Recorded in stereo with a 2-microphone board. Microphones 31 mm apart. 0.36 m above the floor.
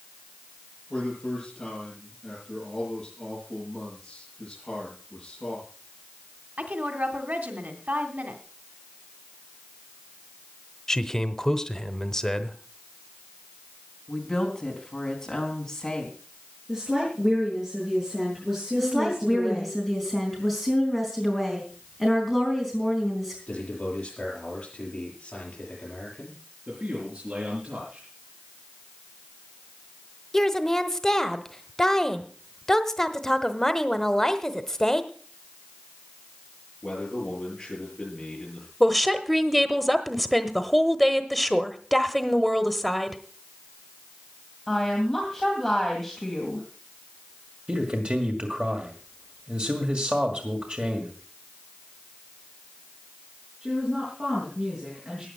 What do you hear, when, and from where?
0.9 s a man speaking: 10° left (ahead or behind), 8.5 m
6.6 s a woman speaking: 70° right (ahead or behind), 2.5 m
10.9 s a man speaking: 20° left (ahead or behind), 0.9 m
14.1 s a woman speaking: 15° left (ahead or behind), 3.5 m
16.7 s a woman speaking: 20° right (ahead or behind), 6.5 m
18.8 s a woman speaking: 5° right (ahead or behind), 3.5 m
23.5 s a man speaking: 35° left (ahead or behind), 7 m
26.7 s a man speaking: 55° right (ahead or behind), 4.5 m
30.3 s a woman speaking: 15° left (ahead or behind), 1.0 m
36.8 s a man speaking: 15° left (ahead or behind), 8.5 m
38.8 s a woman speaking: 5° right (ahead or behind), 0.9 m
44.7 s a woman speaking: 5° left (ahead or behind), 2.5 m
47.7 s a man speaking: 40° right (ahead or behind), 2 m
53.6 s a woman speaking: 25° right (ahead or behind), 5 m